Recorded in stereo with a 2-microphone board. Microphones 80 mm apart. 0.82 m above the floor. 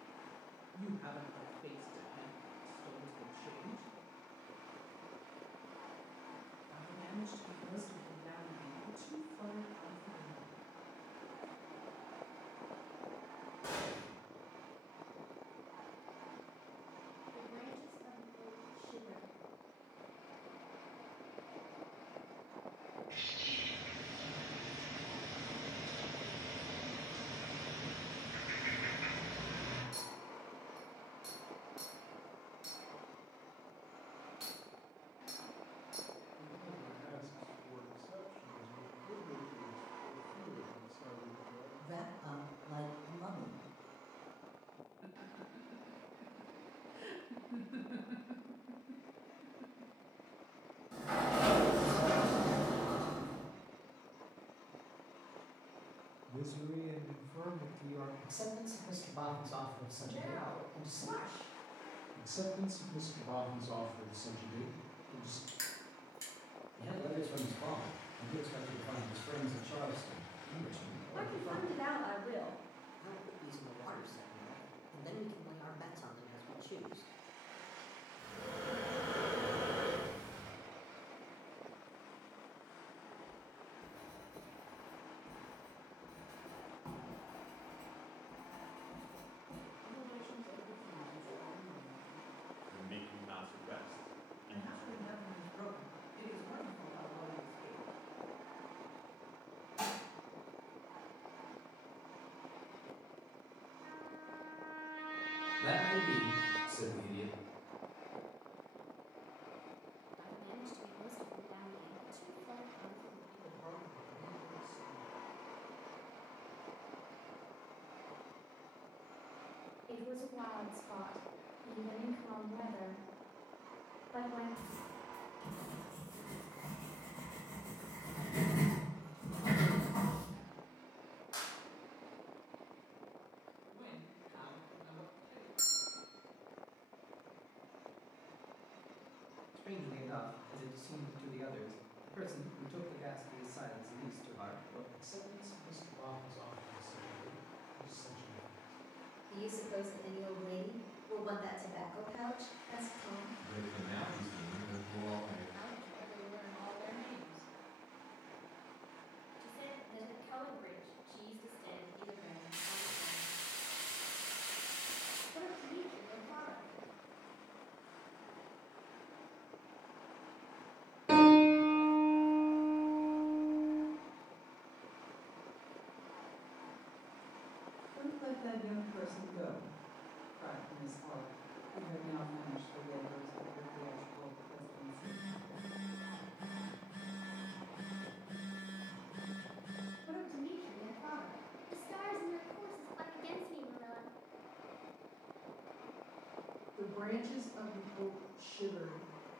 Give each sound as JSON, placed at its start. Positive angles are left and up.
{"t": 0.8, "sound": "a woman speaking", "side_deg": -30, "distance_m": 0.5}
{"t": 6.7, "sound": "a woman speaking", "side_deg": -35, "distance_m": 1.3}
{"t": 13.6, "sound": "a gunshot", "side_deg": 35, "distance_m": 1.4}
{"t": 17.3, "sound": "a woman speaking", "side_deg": -20, "distance_m": 0.7}
{"t": 23.1, "sound": "a bird", "side_deg": -45, "distance_m": 1.3}
{"t": 29.9, "sound": "a clink", "side_deg": 0, "distance_m": 1.5}
{"t": 36.4, "sound": "a man speaking", "side_deg": 0, "distance_m": 0.9}
{"t": 41.8, "sound": "a woman speaking", "side_deg": -50, "distance_m": 0.9}
{"t": 45.0, "sound": "laughter", "side_deg": -30, "distance_m": 0.5}
{"t": 50.9, "sound": "a sliding door", "side_deg": 5, "distance_m": 1.6}
{"t": 56.3, "sound": "a man speaking", "side_deg": -40, "distance_m": 0.6}
{"t": 58.2, "sound": "a man speaking", "side_deg": -15, "distance_m": 1.9}
{"t": 60.0, "sound": "a woman speaking", "side_deg": 35, "distance_m": 2.0}
{"t": 62.1, "sound": "a man speaking", "side_deg": -40, "distance_m": 1.4}
{"t": 65.5, "sound": "crushing", "side_deg": 40, "distance_m": 1.2}
{"t": 66.8, "sound": "a man speaking", "side_deg": 20, "distance_m": 2.0}
{"t": 71.2, "sound": "a woman speaking", "side_deg": 25, "distance_m": 0.8}
{"t": 73.0, "sound": "a man speaking", "side_deg": 50, "distance_m": 0.7}
{"t": 78.2, "sound": "breathing", "side_deg": 30, "distance_m": 1.5}
{"t": 83.3, "sound": "writing", "side_deg": -40, "distance_m": 1.6}
{"t": 89.8, "sound": "a woman speaking", "side_deg": 35, "distance_m": 1.3}
{"t": 91.2, "sound": "a whoosh", "side_deg": 15, "distance_m": 2.5}
{"t": 92.7, "sound": "a man speaking", "side_deg": -20, "distance_m": 0.9}
{"t": 94.5, "sound": "a woman speaking", "side_deg": 30, "distance_m": 1.4}
{"t": 99.8, "sound": "dishes clattering", "side_deg": 5, "distance_m": 2.5}
{"t": 103.8, "sound": "a trumpet", "side_deg": -60, "distance_m": 1.7}
{"t": 105.6, "sound": "a man speaking", "side_deg": 25, "distance_m": 2.0}
{"t": 110.2, "sound": "a woman speaking", "side_deg": -50, "distance_m": 0.8}
{"t": 113.3, "sound": "a woman speaking", "side_deg": 10, "distance_m": 2.5}
{"t": 119.9, "sound": "a woman speaking", "side_deg": 10, "distance_m": 2.5}
{"t": 124.6, "sound": "writing", "side_deg": 50, "distance_m": 1.7}
{"t": 131.3, "sound": "a clap", "side_deg": 60, "distance_m": 1.1}
{"t": 133.7, "sound": "a man speaking", "side_deg": -60, "distance_m": 1.9}
{"t": 135.6, "sound": "a bell", "side_deg": 5, "distance_m": 2.5}
{"t": 139.6, "sound": "a man speaking", "side_deg": -10, "distance_m": 1.0}
{"t": 144.9, "sound": "a man speaking", "side_deg": 10, "distance_m": 2.5}
{"t": 149.3, "sound": "a woman speaking", "side_deg": -25, "distance_m": 1.6}
{"t": 153.4, "sound": "a man speaking", "side_deg": -75, "distance_m": 1.7}
{"t": 155.5, "sound": "a woman speaking", "side_deg": -20, "distance_m": 0.8}
{"t": 159.4, "sound": "a woman speaking", "side_deg": 55, "distance_m": 1.2}
{"t": 162.5, "sound": "frying", "side_deg": 10, "distance_m": 1.3}
{"t": 165.3, "sound": "a woman speaking", "side_deg": 30, "distance_m": 1.8}
{"t": 171.1, "sound": "a piano", "side_deg": -20, "distance_m": 1.2}
{"t": 177.9, "sound": "a woman speaking", "side_deg": 50, "distance_m": 1.6}
{"t": 184.7, "sound": "a phone buzzing", "side_deg": -25, "distance_m": 1.0}
{"t": 190.1, "sound": "a woman speaking", "side_deg": 60, "distance_m": 2.0}
{"t": 191.7, "sound": "a woman speaking", "side_deg": 10, "distance_m": 0.8}
{"t": 196.8, "sound": "a woman speaking", "side_deg": -40, "distance_m": 1.5}